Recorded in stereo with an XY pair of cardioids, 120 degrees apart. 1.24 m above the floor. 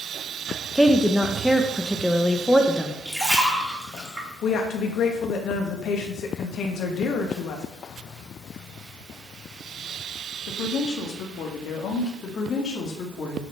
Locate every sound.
0.8 s a woman speaking: straight ahead, 1.0 m
3.0 s a splash: 10° right, 2.5 m
4.4 s a woman speaking: 60° left, 2 m
10.5 s a woman speaking: 70° left, 2 m
12.2 s a woman speaking: 45° left, 2 m